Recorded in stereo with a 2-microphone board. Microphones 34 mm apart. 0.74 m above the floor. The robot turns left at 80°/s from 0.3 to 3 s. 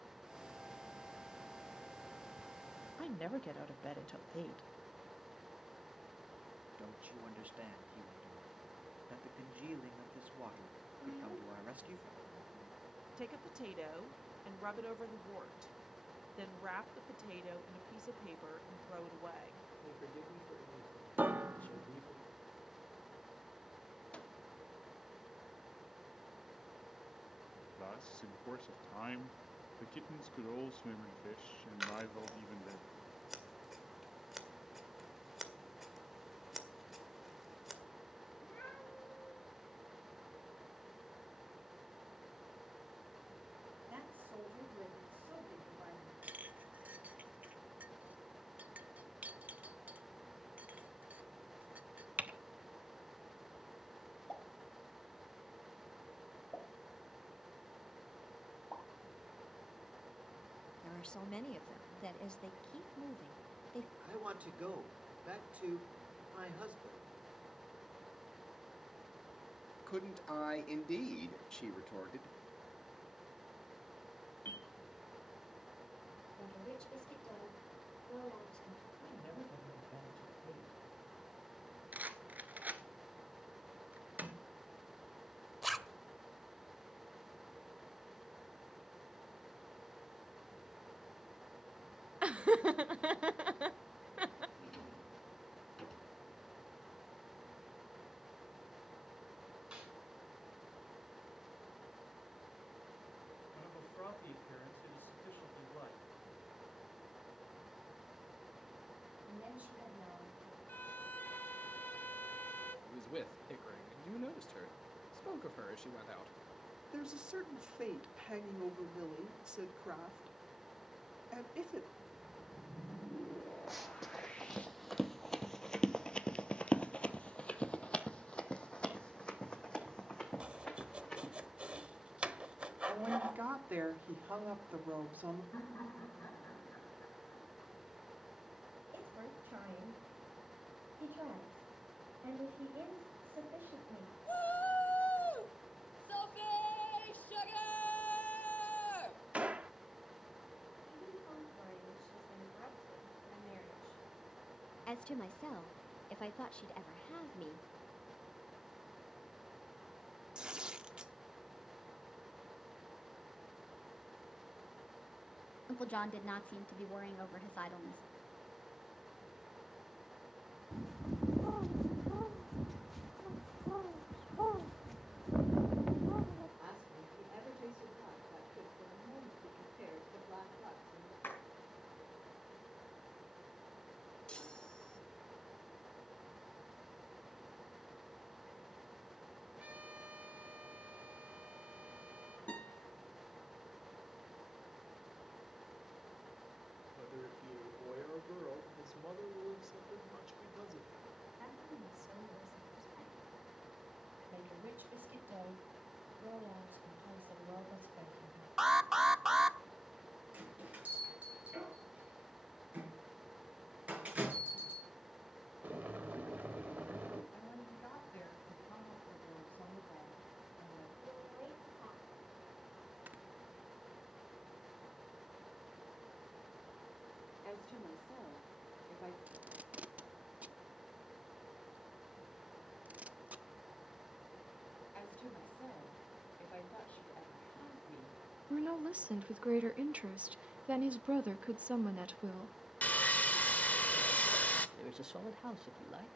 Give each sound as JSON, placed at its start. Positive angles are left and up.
{"t": 3.0, "sound": "a woman speaking", "side_deg": 20, "distance_m": 0.6}
{"t": 6.8, "sound": "a man speaking", "side_deg": -40, "distance_m": 1.1}
{"t": 11.0, "sound": "a woman speaking", "side_deg": -5, "distance_m": 7.5}
{"t": 13.2, "sound": "a woman speaking", "side_deg": -15, "distance_m": 0.7}
{"t": 19.7, "sound": "a man speaking", "side_deg": 45, "distance_m": 2.0}
{"t": 21.2, "sound": "a piano", "side_deg": -60, "distance_m": 0.8}
{"t": 24.1, "sound": "a microwave", "side_deg": 35, "distance_m": 0.9}
{"t": 27.8, "sound": "a man speaking", "side_deg": 25, "distance_m": 0.6}
{"t": 31.8, "sound": "scissors", "side_deg": -5, "distance_m": 1.9}
{"t": 38.4, "sound": "a cat meowing", "side_deg": 60, "distance_m": 5.0}
{"t": 43.9, "sound": "a woman speaking", "side_deg": -55, "distance_m": 7.5}
{"t": 46.2, "sound": "a clink", "side_deg": -50, "distance_m": 0.7}
{"t": 52.2, "sound": "typing on a keyboard", "side_deg": -50, "distance_m": 1.0}
{"t": 54.3, "sound": "a pop", "side_deg": 35, "distance_m": 3.5}
{"t": 60.8, "sound": "a woman speaking", "side_deg": 25, "distance_m": 0.6}
{"t": 64.0, "sound": "a man speaking", "side_deg": -40, "distance_m": 1.7}
{"t": 69.9, "sound": "a man speaking", "side_deg": 20, "distance_m": 1.2}
{"t": 74.5, "sound": "a bell", "side_deg": 85, "distance_m": 4.5}
{"t": 76.4, "sound": "a woman speaking", "side_deg": 30, "distance_m": 2.5}
{"t": 79.0, "sound": "a woman speaking", "side_deg": 30, "distance_m": 4.0}
{"t": 81.9, "sound": "a rattle", "side_deg": -50, "distance_m": 1.6}
{"t": 85.6, "sound": "a zipper", "side_deg": 0, "distance_m": 1.1}
{"t": 92.2, "sound": "laughter", "side_deg": -30, "distance_m": 0.5}
{"t": 94.6, "sound": "a drawer", "side_deg": 10, "distance_m": 4.0}
{"t": 99.7, "sound": "a snare drum", "side_deg": -25, "distance_m": 8.0}
{"t": 103.5, "sound": "a man speaking", "side_deg": 75, "distance_m": 3.5}
{"t": 109.2, "sound": "a woman speaking", "side_deg": -40, "distance_m": 6.5}
{"t": 110.7, "sound": "a violin", "side_deg": 65, "distance_m": 0.9}
{"t": 112.8, "sound": "a man speaking", "side_deg": 20, "distance_m": 0.7}
{"t": 116.9, "sound": "a woman speaking", "side_deg": -20, "distance_m": 1.5}
{"t": 122.0, "sound": "a whoosh", "side_deg": 40, "distance_m": 5.5}
{"t": 123.7, "sound": "running footsteps", "side_deg": -5, "distance_m": 1.7}
{"t": 130.4, "sound": "chopping", "side_deg": -30, "distance_m": 1.1}
{"t": 132.9, "sound": "a woman speaking", "side_deg": -55, "distance_m": 2.0}
{"t": 135.5, "sound": "laughter", "side_deg": 70, "distance_m": 4.0}
{"t": 138.9, "sound": "a woman speaking", "side_deg": -75, "distance_m": 3.5}
{"t": 144.2, "sound": "a shout", "side_deg": 50, "distance_m": 1.5}
{"t": 149.3, "sound": "a gunshot", "side_deg": -40, "distance_m": 0.7}
{"t": 150.8, "sound": "a woman speaking", "side_deg": 10, "distance_m": 3.5}
{"t": 154.9, "sound": "a woman speaking", "side_deg": 30, "distance_m": 0.5}
{"t": 160.3, "sound": "tearing paper", "side_deg": -25, "distance_m": 0.9}
{"t": 165.7, "sound": "a woman speaking", "side_deg": 40, "distance_m": 0.9}
{"t": 170.7, "sound": "a bird", "side_deg": 0, "distance_m": 0.7}
{"t": 176.6, "sound": "a woman speaking", "side_deg": -25, "distance_m": 3.0}
{"t": 181.2, "sound": "a clap", "side_deg": 85, "distance_m": 5.0}
{"t": 184.3, "sound": "a chime", "side_deg": 35, "distance_m": 1.0}
{"t": 189.6, "sound": "a trumpet", "side_deg": -40, "distance_m": 3.5}
{"t": 192.5, "sound": "a guitar", "side_deg": 55, "distance_m": 5.5}
{"t": 196.9, "sound": "a man speaking", "side_deg": -15, "distance_m": 2.0}
{"t": 201.4, "sound": "a woman speaking", "side_deg": -10, "distance_m": 3.5}
{"t": 204.3, "sound": "a woman speaking", "side_deg": -65, "distance_m": 3.5}
{"t": 208.6, "sound": "an alarm", "side_deg": -15, "distance_m": 0.9}
{"t": 210.3, "sound": "a bell", "side_deg": -40, "distance_m": 7.0}
{"t": 215.6, "sound": "boiling", "side_deg": -60, "distance_m": 1.3}
{"t": 217.3, "sound": "a woman speaking", "side_deg": 60, "distance_m": 4.5}
{"t": 221.0, "sound": "a woman speaking", "side_deg": -20, "distance_m": 3.0}
{"t": 223.1, "sound": "snoring", "side_deg": -55, "distance_m": 1.1}
{"t": 227.4, "sound": "a woman speaking", "side_deg": 15, "distance_m": 1.8}
{"t": 229.3, "sound": "tape being pulled", "side_deg": -45, "distance_m": 0.5}
{"t": 234.9, "sound": "a woman speaking", "side_deg": 45, "distance_m": 4.0}
{"t": 238.5, "sound": "a woman speaking", "side_deg": -35, "distance_m": 0.6}
{"t": 242.8, "sound": "sawing", "side_deg": 50, "distance_m": 1.0}
{"t": 244.8, "sound": "a man speaking", "side_deg": -15, "distance_m": 0.7}